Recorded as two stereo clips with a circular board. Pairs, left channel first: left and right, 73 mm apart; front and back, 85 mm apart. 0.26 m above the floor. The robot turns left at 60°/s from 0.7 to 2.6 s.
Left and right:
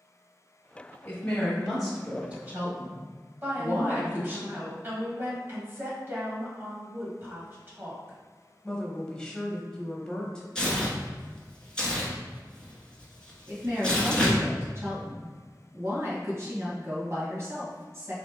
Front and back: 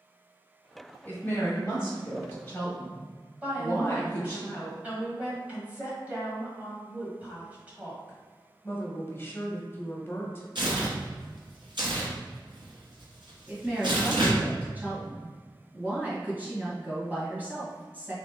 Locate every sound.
1.1 s a woman speaking: 40° left, 1.4 m; by 4.4 s 50° right, 1.4 m
3.4 s a woman speaking: 125° right, 1.5 m
8.6 s a woman speaking: 25° left, 1.0 m
10.6 s tearing paper: 170° left, 1.4 m
13.5 s a woman speaking: 120° right, 1.7 m